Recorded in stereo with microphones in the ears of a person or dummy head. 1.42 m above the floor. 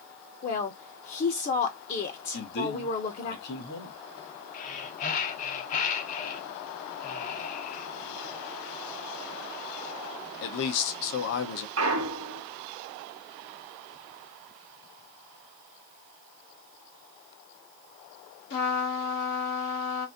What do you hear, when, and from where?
0.4 s a woman speaking: 45° left (ahead or behind), 0.8 m
2.3 s a man speaking: 65° left (ahead or behind), 1.9 m
4.5 s breathing: 50° left (ahead or behind), 1.0 m
10.4 s a man speaking: 70° left (ahead or behind), 0.8 m
11.8 s a clunk: 65° right (ahead or behind), 0.9 m
18.5 s a trumpet: 65° left (ahead or behind), 2.5 m